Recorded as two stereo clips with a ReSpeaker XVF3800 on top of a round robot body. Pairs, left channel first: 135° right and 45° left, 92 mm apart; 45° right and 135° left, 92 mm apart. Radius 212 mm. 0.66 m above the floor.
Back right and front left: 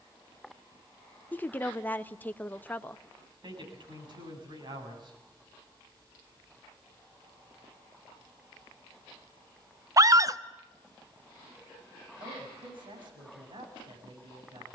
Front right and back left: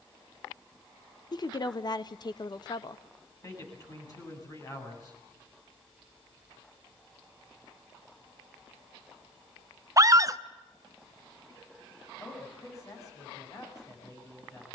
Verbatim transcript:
You could get over that if you take a little trouble. Take it between two and three hours. Oh, Princess will get upset, Lady Adele.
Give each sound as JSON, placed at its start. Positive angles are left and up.
{"t": 1.3, "sound": "a woman speaking", "azimuth_deg": -70, "distance_m": 1.2}
{"t": 3.4, "sound": "a man speaking", "azimuth_deg": 5, "distance_m": 8.0}
{"t": 10.0, "sound": "a scream", "azimuth_deg": 90, "distance_m": 1.1}
{"t": 12.2, "sound": "a woman speaking", "azimuth_deg": 10, "distance_m": 7.5}